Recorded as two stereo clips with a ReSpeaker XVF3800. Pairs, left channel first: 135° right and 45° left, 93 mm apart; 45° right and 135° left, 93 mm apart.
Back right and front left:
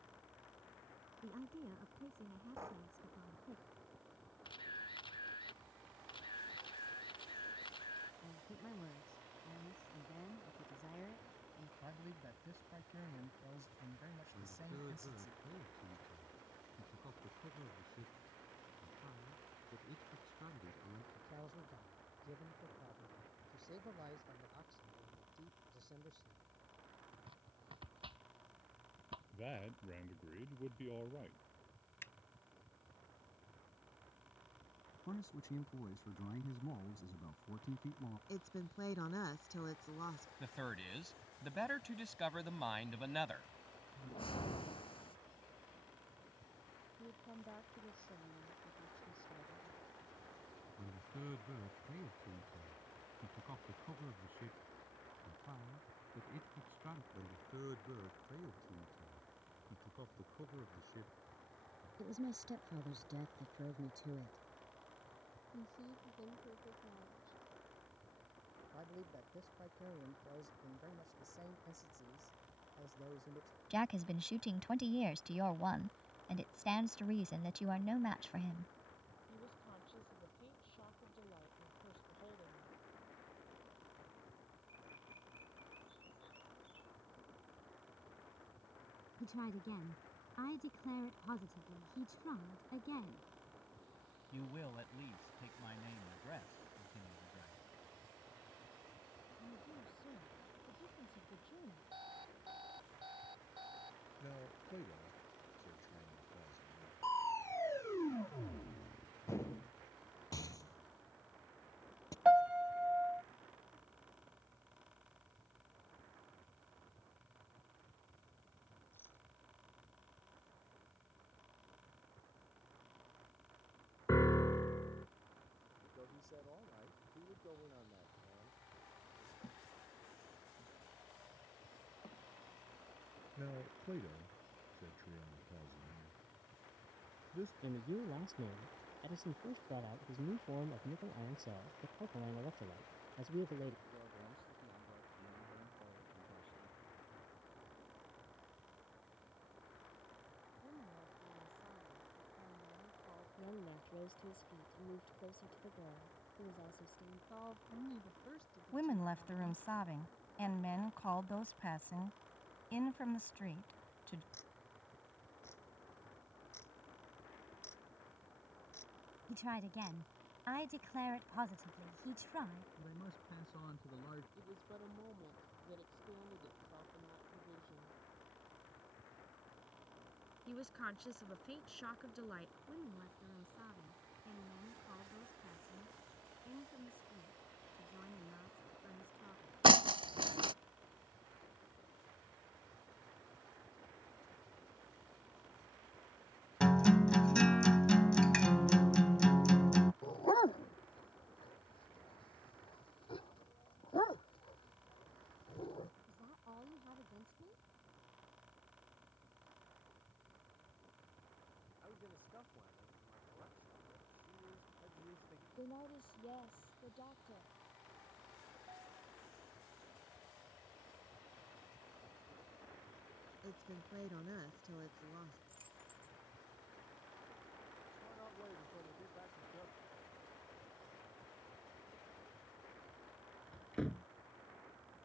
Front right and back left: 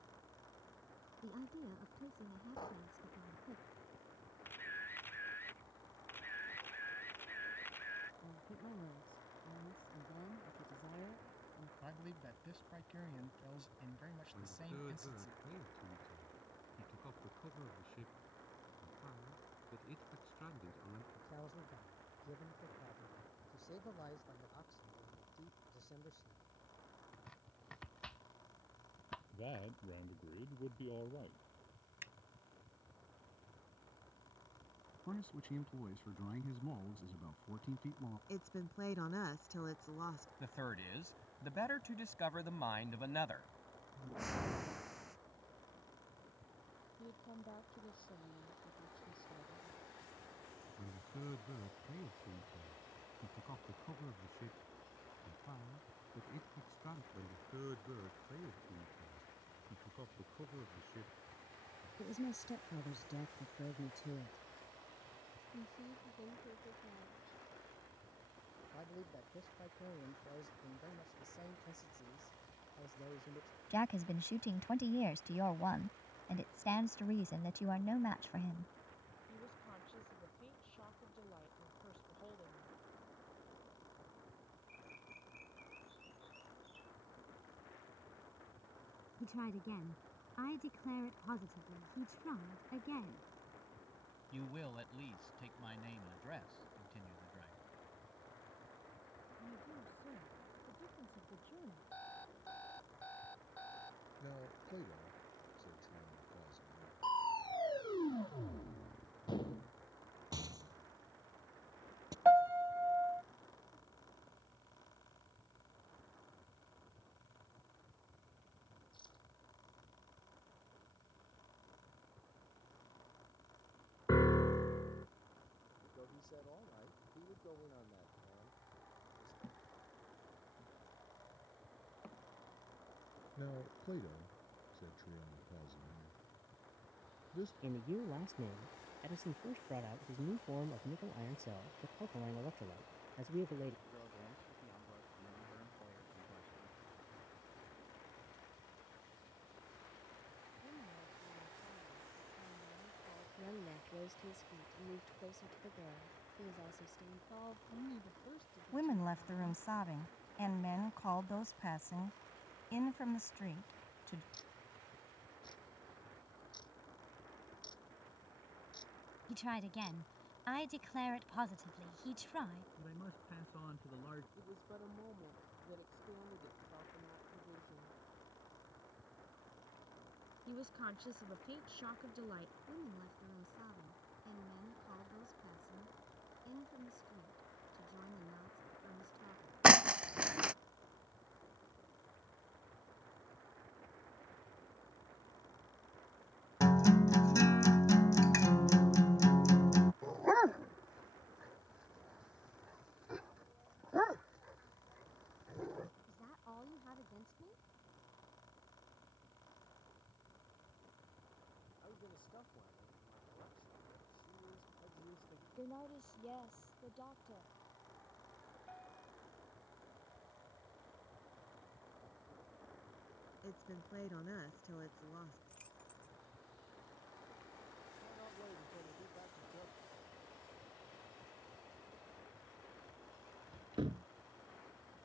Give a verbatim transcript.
The idea of placing a half-train stick on the hip and keep my legs, eyes, and then, if you desire it. I believe that this criterion tells in very much the same instances. He took off the cover of the ship and found that it had stranded on an... The trials were done, given for profit, to save the lives of the oxen during the deep December sea. That, Rand agreed, would be all right. The furnace which he employs for drying his molds is about fourteen feet long. It's been played on us till it's lost. The third is, the better to discover the mind of another. He had come back to the showing with his two started. When the third bird failed to return, he took off the cover of the ship and found that it had stranded. When the third bird failed to return, he took off the cover of the ship. It was my stepfather's death that drove me to it. Conceived with imperfect knowledge. I believe that this criterion fails in very much the same instances as those in which... Jack has been shooting twenty years to your one, and it stands to reason that you are no match for him. He was conscious of a faint shock of delight when first beholding him. He tried again. I declare it positively. He tried again. You will at least take my name and address, continued the dragon. My dear sir, the difference of the gin. Now, Plato, said Trelawney plausibly. So he said, all right, he would go in on that plan. Now, Plato, said Trelawney plausibly. This in the year last named, Edison first brought out his new form of nickel iron cell, the crystalline electrolyte, as we have related. There are glimpses of the onrush beyond her employer's complexity. Ragnar rose to his feet and moved closer to the girl, who was also standing. Solve only the first of the Women left the room sobbing, and men called those passing in from the street to... He tried again. I declare it positively. He tried. But I must pass on to the large... It was but a moment that expanded itself in that division. He was conscious of a faint shock of delight. Women left the room sobbing, and men called those passing in from the street to join in knots of earnest talking. Is that all you have against me? I was in a stuff wagon with my collection of serious, ugliest things. The notice, yes, the doctor. It's been played on us till it's lost. Why not wait until they get back to Dublin?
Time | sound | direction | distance
1.2 | a woman speaking | 100° left | ?
2.6 | knocking | 10° right | ?
4.5 | a camera shutter | 110° right | ?
8.2 | a woman speaking | 55° right | ?
11.8 | a man speaking | 60° left | ?
14.3 | a man speaking | 30° left | ?
21.1 | a man speaking | 5° left | ?
27.1 | chopping | 35° left | ?
29.3 | a man speaking | 45° right | ?
32.0 | a finger snap | straight behind | ?
35.1 | a man speaking | 110° right | ?
38.3 | a woman speaking | 95° right | ?
40.4 | a man speaking | 45° right | ?
44.0 | a whoosh | 140° right | ?
47.0 | a woman speaking | 60° right | ?
50.8 | a man speaking | 15° right | ?
57.1 | a man speaking | 85° left | ?
62.0 | a woman speaking | 5° left | ?
65.5 | a woman speaking | 90° right | ?
68.7 | a man speaking | 5° right | ?
73.7 | a woman speaking | 30° right | ?
79.3 | a woman speaking | 125° right | ?
84.7 | a bird | 135° right | ?
89.2 | a woman speaking | 95° right | ?
94.3 | a man speaking | 120° right | ?
99.3 | a woman speaking | 115° right | ?
101.9 | an alarm clock | 25° left | ?
104.2 | a man speaking | 80° right | ?
107.0 | crushing | 80° right | ?
110.3 | a rattle | 175° left | ?
112.2 | a piano | 105° left | ?
118.9 | a rattle | 70° right | ?
124.1 | a piano | 85° right | ?
126.0 | a man speaking | 5° right | ?
129.4 | a thud | 115° right | ?
133.4 | a man speaking | 15° right | ?
137.6 | a man speaking | 75° left | ?
143.8 | a man speaking | 25° left | ?
150.6 | a woman speaking | 15° right | ?
153.4 | a woman speaking | 135° right | ?
157.3 | a woman speaking | 55° right | ?
158.7 | a woman speaking | 80° right | ?
164.3 | ticking | 75° right | ?
169.3 | a woman speaking | 45° left | ?
172.8 | a man speaking | 105° right | ?
174.3 | a woman speaking | 85° left | ?
180.5 | a woman speaking | 130° left | ?
182.7 | a woman speaking | 110° left | ?
189.6 | breaking glass | 60° left | ?
196.6 | a guitar | 60° right | ?
200.0 | a dog barking | 145° right | ?
206.1 | a woman speaking | 35° left | ?
211.8 | a man speaking | 25° right | ?
215.6 | a woman speaking | 130° right | ?
218.7 | a bell | 25° left | ?
223.4 | a woman speaking | 10° left | ?
225.5 | keys jangling | 30° left | ?
228.0 | a man speaking | 65° right | ?
233.5 | a cupboard door | 145° left | ?